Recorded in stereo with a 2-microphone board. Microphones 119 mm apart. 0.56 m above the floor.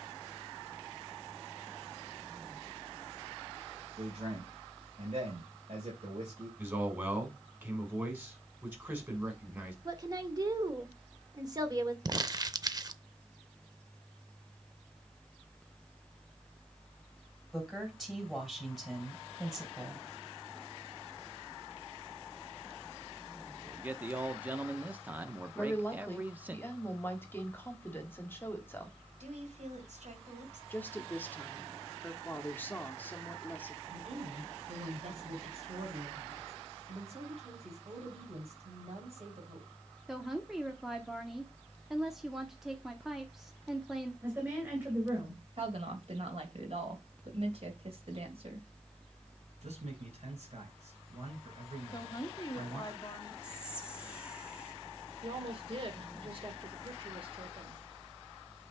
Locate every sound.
4.0 s a man speaking: 50° right (ahead or behind), 3 m
6.6 s a man speaking: 20° right (ahead or behind), 2.5 m
9.8 s a woman speaking: 35° right (ahead or behind), 1.3 m
12.1 s crumpling: 35° right (ahead or behind), 0.5 m
17.5 s a woman speaking: centre (ahead or behind), 3 m
23.6 s a man speaking: 15° right (ahead or behind), 0.7 m
25.6 s a woman speaking: 20° left (ahead or behind), 1.4 m
29.2 s a woman speaking: 75° right (ahead or behind), 3 m
30.7 s a woman speaking: 15° left (ahead or behind), 1.0 m
33.9 s a woman speaking: 60° right (ahead or behind), 5 m
40.1 s a woman speaking: centre (ahead or behind), 0.9 m
44.2 s a woman speaking: 20° right (ahead or behind), 3 m
45.6 s a woman speaking: 60° right (ahead or behind), 2.5 m
49.6 s a man speaking: 70° right (ahead or behind), 4 m
51.9 s a woman speaking: 35° left (ahead or behind), 1.0 m
53.4 s whispering: 10° right (ahead or behind), 1.4 m
55.2 s a woman speaking: 50° right (ahead or behind), 1.5 m